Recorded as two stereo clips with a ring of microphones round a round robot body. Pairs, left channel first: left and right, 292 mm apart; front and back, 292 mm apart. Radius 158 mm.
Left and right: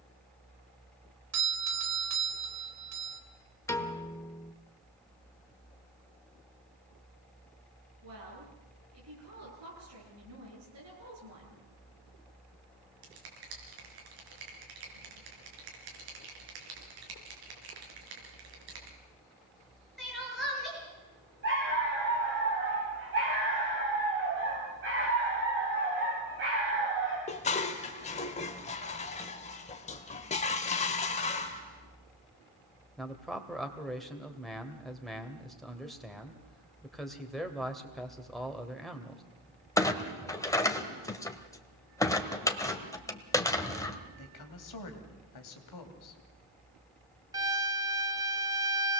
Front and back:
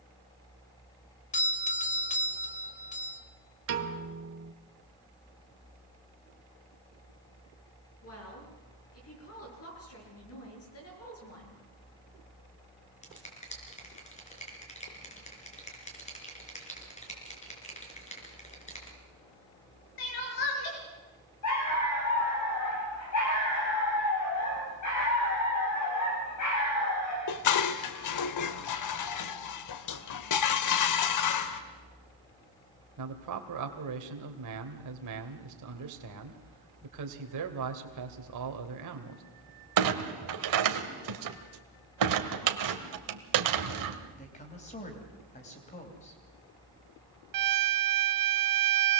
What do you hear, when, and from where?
1.3 s a doorbell: 65° right, 2 m
3.7 s a piano: 170° left, 1.6 m
8.0 s a woman speaking: 40° right, 7.5 m
13.0 s a finger snap: 70° right, 5 m
20.0 s crying: straight ahead, 5 m
21.4 s a dog barking: 30° right, 8 m
27.3 s dishes clattering: 20° left, 1.0 m
33.0 s a man speaking: straight behind, 2 m
39.8 s a clunk: 170° left, 1.7 m
44.2 s a woman speaking: 70° left, 3 m
47.3 s a violin: 170° right, 0.8 m